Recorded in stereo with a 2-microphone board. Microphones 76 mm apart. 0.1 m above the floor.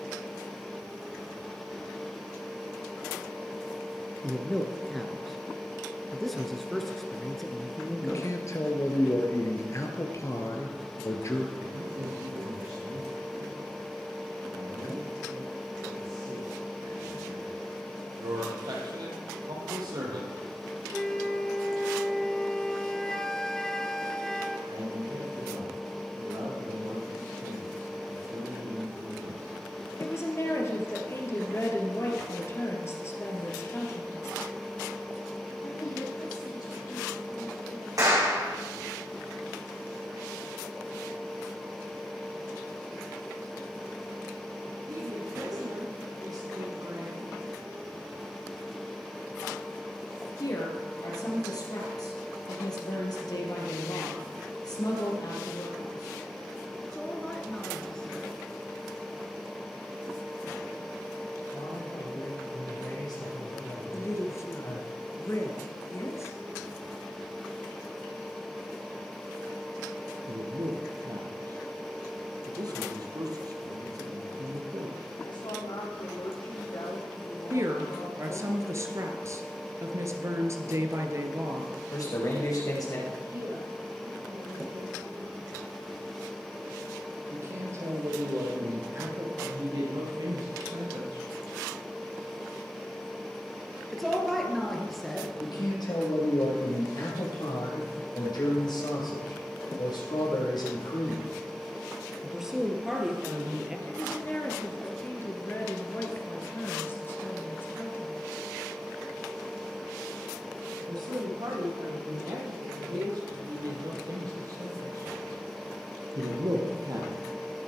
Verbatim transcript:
You have milk, apples. But this was his first experience at making a cookie. You can't tell whether you are eating apple pie or jerky. Your affectionate, humble servant. It was a narrative that painted red and white returns the Spaniard's countenance. Here are some of the scraps of Miss Burns' day-by-day log, smuggled after the coast. It's all right now, sir. A little uh, red, yes? You look now. This was his first experience in the book. Here are some of the scraps of Miss Burns' day-by-day log. Where's the reindeer skins now? You can't tell whether you are in apple or you did nothing. It's all right now, he said. You can't tell whether you are in apple pie or German sausage or strawberries and cream. The pursuing party found the excellent narrative that painted red and white returns. The pursuing party found the excellent narrative that painted red and white returns.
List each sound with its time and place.
4.2 s a man speaking: 5° left (ahead or behind), 1.4 m
8.0 s a man speaking: 45° left (ahead or behind), 1.7 m
11.6 s a man speaking: 65° right (ahead or behind), 6 m
18.2 s a man speaking: 65° right (ahead or behind), 3.5 m
20.9 s a flute: 5° left (ahead or behind), 0.6 m
24.7 s a man speaking: 60° right (ahead or behind), 7 m
30.0 s a woman speaking: 35° left (ahead or behind), 2.5 m
35.6 s a woman speaking: 65° left (ahead or behind), 5.5 m
38.0 s a clap: 50° right (ahead or behind), 4.5 m
44.9 s a woman speaking: 55° right (ahead or behind), 5 m
50.4 s a woman speaking: 60° left (ahead or behind), 3.5 m
56.8 s a woman speaking: 10° left (ahead or behind), 1.3 m
61.5 s a man speaking: 65° left (ahead or behind), 5 m
63.9 s a woman speaking: 40° left (ahead or behind), 1.8 m
70.3 s a man speaking: 60° right (ahead or behind), 2.5 m
75.2 s a woman speaking: 75° left (ahead or behind), 4.5 m
77.5 s a woman speaking: 40° right (ahead or behind), 1.6 m
81.9 s a man speaking: 55° left (ahead or behind), 5.5 m
83.2 s a woman speaking: 70° right (ahead or behind), 7 m
87.3 s a man speaking: 40° right (ahead or behind), 3 m
89.4 s a woman speaking: 80° right, 7 m
93.9 s a woman speaking: centre (ahead or behind), 2 m
95.4 s a man speaking: 70° left (ahead or behind), 4.5 m
102.2 s a woman speaking: 5° right (ahead or behind), 2.0 m
103.9 s a woman speaking: 30° left (ahead or behind), 1.4 m
110.8 s a woman speaking: 65° right (ahead or behind), 4 m
113.3 s a woman speaking: 50° right (ahead or behind), 4 m
116.2 s a man speaking: 55° right (ahead or behind), 2.5 m